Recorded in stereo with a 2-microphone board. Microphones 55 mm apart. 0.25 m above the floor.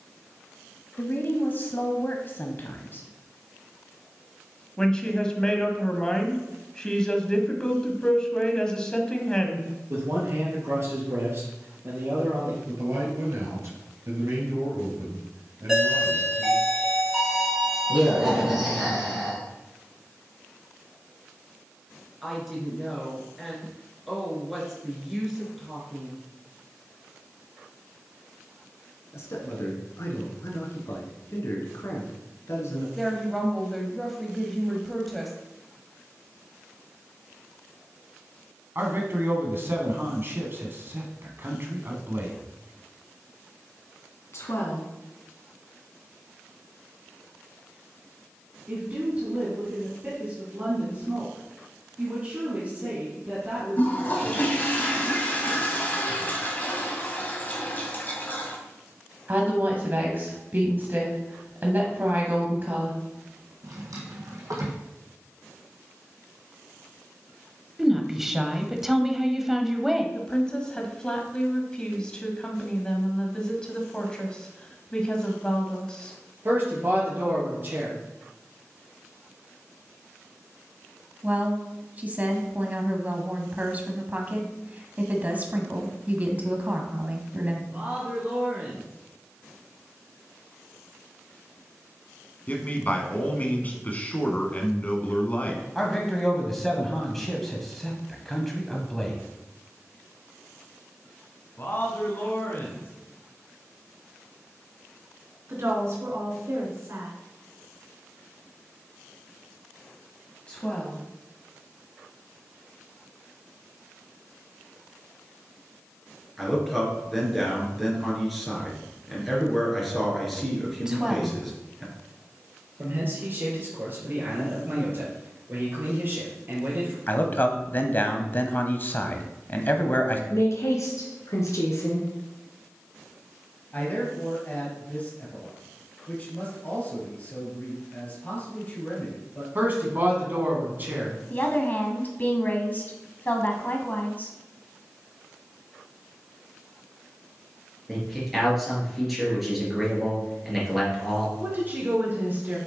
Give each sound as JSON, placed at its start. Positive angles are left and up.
{"t": 1.0, "sound": "a woman speaking", "side_deg": 40, "distance_m": 1.2}
{"t": 4.8, "sound": "a woman speaking", "side_deg": 15, "distance_m": 1.5}
{"t": 9.9, "sound": "a man speaking", "side_deg": -50, "distance_m": 4.5}
{"t": 12.7, "sound": "a man speaking", "side_deg": -60, "distance_m": 3.5}
{"t": 15.7, "sound": "a doorbell", "side_deg": -10, "distance_m": 4.0}
{"t": 22.2, "sound": "a woman speaking", "side_deg": 0, "distance_m": 3.5}
{"t": 29.1, "sound": "a man speaking", "side_deg": 55, "distance_m": 2.5}
{"t": 33.0, "sound": "a woman speaking", "side_deg": 0, "distance_m": 1.1}
{"t": 38.8, "sound": "a man speaking", "side_deg": -45, "distance_m": 2.0}
{"t": 44.3, "sound": "a woman speaking", "side_deg": 55, "distance_m": 2.5}
{"t": 48.7, "sound": "a woman speaking", "side_deg": -30, "distance_m": 2.5}
{"t": 53.8, "sound": "a toilet flushing", "side_deg": 35, "distance_m": 2.0}
{"t": 59.3, "sound": "a woman speaking", "side_deg": -35, "distance_m": 1.6}
{"t": 63.6, "sound": "a drawer", "side_deg": -85, "distance_m": 3.0}
{"t": 67.8, "sound": "a woman speaking", "side_deg": -5, "distance_m": 1.0}
{"t": 70.1, "sound": "a woman speaking", "side_deg": 15, "distance_m": 1.4}
{"t": 76.5, "sound": "a man speaking", "side_deg": -40, "distance_m": 4.5}
{"t": 81.2, "sound": "a woman speaking", "side_deg": -30, "distance_m": 1.6}
{"t": 87.7, "sound": "a man speaking", "side_deg": -30, "distance_m": 2.5}
{"t": 92.5, "sound": "a man speaking", "side_deg": 30, "distance_m": 1.9}
{"t": 95.8, "sound": "a man speaking", "side_deg": 5, "distance_m": 1.4}
{"t": 101.6, "sound": "a man speaking", "side_deg": 40, "distance_m": 3.0}
{"t": 105.5, "sound": "a woman speaking", "side_deg": -55, "distance_m": 3.0}
{"t": 110.5, "sound": "a woman speaking", "side_deg": 20, "distance_m": 1.8}
{"t": 116.4, "sound": "a man speaking", "side_deg": 0, "distance_m": 4.0}
{"t": 120.8, "sound": "a woman speaking", "side_deg": -15, "distance_m": 1.8}
{"t": 122.8, "sound": "a man speaking", "side_deg": -40, "distance_m": 5.0}
{"t": 127.1, "sound": "a man speaking", "side_deg": 35, "distance_m": 1.1}
{"t": 130.3, "sound": "a woman speaking", "side_deg": 65, "distance_m": 2.5}
{"t": 133.7, "sound": "a man speaking", "side_deg": 30, "distance_m": 4.5}
{"t": 139.6, "sound": "a man speaking", "side_deg": -35, "distance_m": 2.5}
{"t": 141.3, "sound": "a woman speaking", "side_deg": 35, "distance_m": 1.7}
{"t": 147.9, "sound": "a man speaking", "side_deg": 0, "distance_m": 4.5}
{"t": 151.4, "sound": "a woman speaking", "side_deg": -35, "distance_m": 4.0}